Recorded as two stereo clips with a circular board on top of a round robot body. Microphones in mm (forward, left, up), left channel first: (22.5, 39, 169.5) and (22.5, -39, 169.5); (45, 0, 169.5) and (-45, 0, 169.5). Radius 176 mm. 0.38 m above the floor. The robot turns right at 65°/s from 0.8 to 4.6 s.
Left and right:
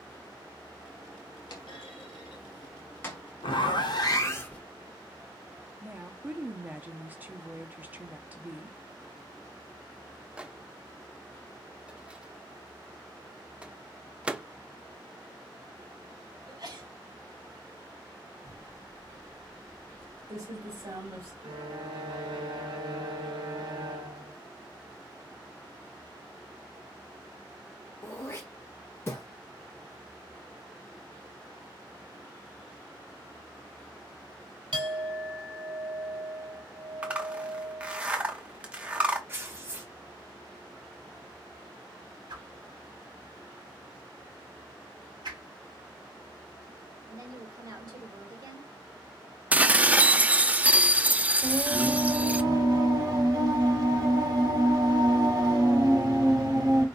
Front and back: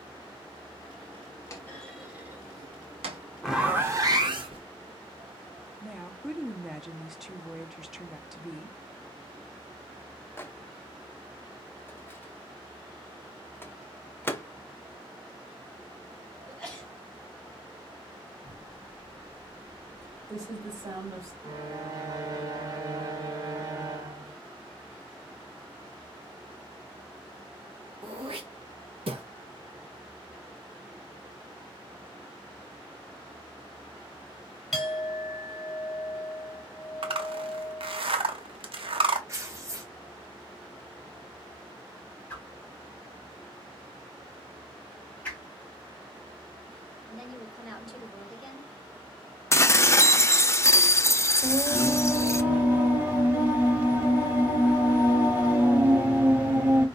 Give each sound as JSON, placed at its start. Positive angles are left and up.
{"t": 1.5, "sound": "a clunk", "azimuth_deg": 60, "distance_m": 0.8}
{"t": 3.4, "sound": "a zipper", "azimuth_deg": 90, "distance_m": 1.1}
{"t": 5.8, "sound": "a woman speaking", "azimuth_deg": -100, "distance_m": 1.0}
{"t": 10.4, "sound": "a microwave", "azimuth_deg": -30, "distance_m": 0.8}
{"t": 16.5, "sound": "a sneeze", "azimuth_deg": -80, "distance_m": 2.5}
{"t": 18.4, "sound": "typing on a keyboard", "azimuth_deg": -130, "distance_m": 1.8}
{"t": 21.4, "sound": "a violin", "azimuth_deg": -125, "distance_m": 0.7}
{"t": 28.0, "sound": "throat clearing", "azimuth_deg": 155, "distance_m": 0.7}
{"t": 34.7, "sound": "a clink", "azimuth_deg": -90, "distance_m": 2.5}
{"t": 37.0, "sound": "a zipper", "azimuth_deg": -160, "distance_m": 0.9}
{"t": 39.3, "sound": "tearing paper", "azimuth_deg": -135, "distance_m": 1.5}
{"t": 42.3, "sound": "a whoosh", "azimuth_deg": -75, "distance_m": 1.8}
{"t": 47.1, "sound": "a woman speaking", "azimuth_deg": -90, "distance_m": 2.0}
{"t": 49.5, "sound": "dishes clattering", "azimuth_deg": -30, "distance_m": 0.6}
{"t": 51.4, "sound": "singing", "azimuth_deg": -115, "distance_m": 2.5}